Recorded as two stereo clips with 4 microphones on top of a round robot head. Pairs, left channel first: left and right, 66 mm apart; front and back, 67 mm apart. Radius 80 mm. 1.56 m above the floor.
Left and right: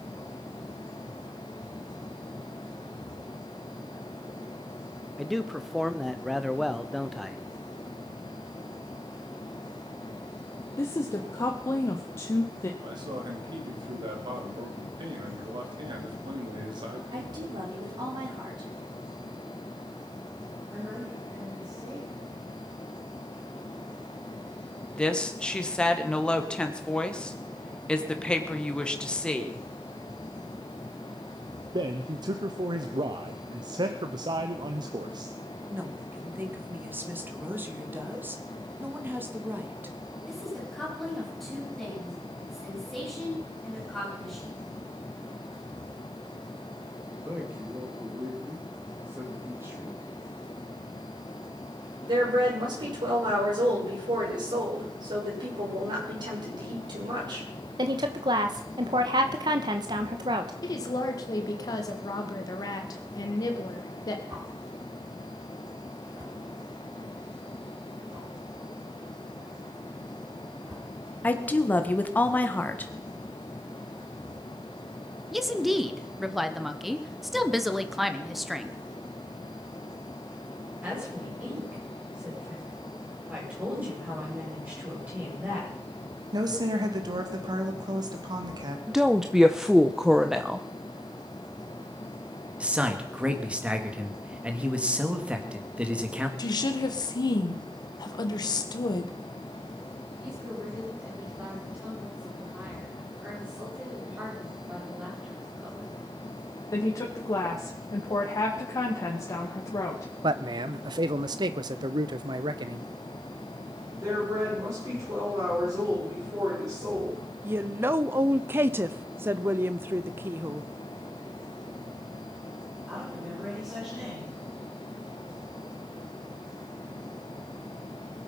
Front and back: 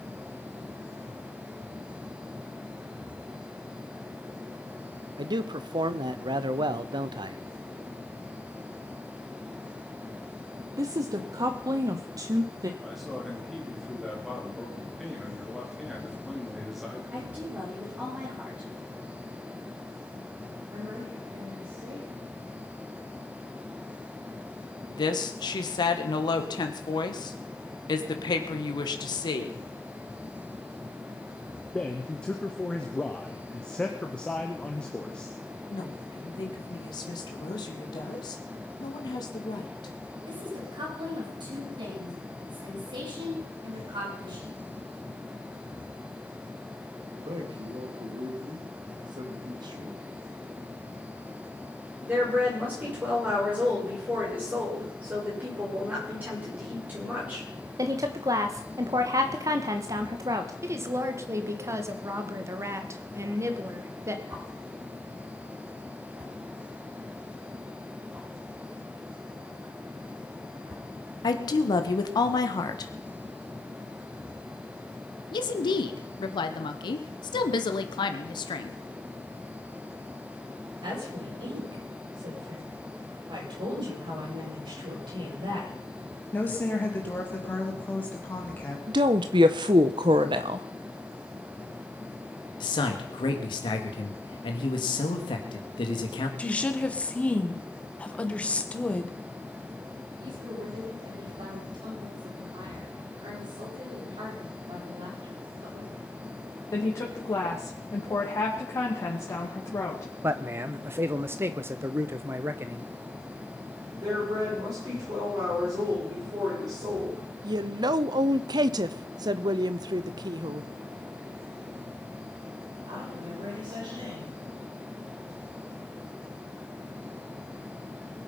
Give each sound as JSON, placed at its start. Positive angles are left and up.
{"t": 5.2, "sound": "a man speaking", "azimuth_deg": 180, "distance_m": 0.8}
{"t": 10.8, "sound": "a woman speaking", "azimuth_deg": 145, "distance_m": 1.0}
{"t": 12.8, "sound": "a man speaking", "azimuth_deg": -90, "distance_m": 3.5}
{"t": 17.1, "sound": "a woman speaking", "azimuth_deg": -110, "distance_m": 6.0}
{"t": 20.7, "sound": "a woman speaking", "azimuth_deg": -155, "distance_m": 5.0}
{"t": 24.9, "sound": "a woman speaking", "azimuth_deg": 15, "distance_m": 2.0}
{"t": 31.7, "sound": "a man speaking", "azimuth_deg": -80, "distance_m": 0.8}
{"t": 35.7, "sound": "a woman speaking", "azimuth_deg": -30, "distance_m": 2.0}
{"t": 40.3, "sound": "a woman speaking", "azimuth_deg": -175, "distance_m": 5.0}
{"t": 47.2, "sound": "a man speaking", "azimuth_deg": -155, "distance_m": 2.5}
{"t": 52.0, "sound": "a woman speaking", "azimuth_deg": -110, "distance_m": 6.0}
{"t": 57.8, "sound": "a woman speaking", "azimuth_deg": -125, "distance_m": 1.2}
{"t": 60.6, "sound": "a woman speaking", "azimuth_deg": 130, "distance_m": 1.8}
{"t": 64.3, "sound": "a whoosh", "azimuth_deg": -125, "distance_m": 5.5}
{"t": 71.2, "sound": "a woman speaking", "azimuth_deg": 25, "distance_m": 1.7}
{"t": 75.3, "sound": "a woman speaking", "azimuth_deg": 0, "distance_m": 1.1}
{"t": 80.8, "sound": "a woman speaking", "azimuth_deg": -155, "distance_m": 8.0}
{"t": 86.3, "sound": "a woman speaking", "azimuth_deg": -70, "distance_m": 2.0}
{"t": 88.9, "sound": "a woman speaking", "azimuth_deg": -175, "distance_m": 0.7}
{"t": 92.6, "sound": "a man speaking", "azimuth_deg": -15, "distance_m": 2.0}
{"t": 96.4, "sound": "a woman speaking", "azimuth_deg": 75, "distance_m": 1.8}
{"t": 100.2, "sound": "a woman speaking", "azimuth_deg": -160, "distance_m": 5.0}
{"t": 106.7, "sound": "a woman speaking", "azimuth_deg": 50, "distance_m": 2.0}
{"t": 110.2, "sound": "a man speaking", "azimuth_deg": -115, "distance_m": 0.6}
{"t": 114.0, "sound": "a woman speaking", "azimuth_deg": -140, "distance_m": 7.0}
{"t": 117.4, "sound": "a woman speaking", "azimuth_deg": -150, "distance_m": 0.5}
{"t": 122.9, "sound": "a man speaking", "azimuth_deg": -165, "distance_m": 6.0}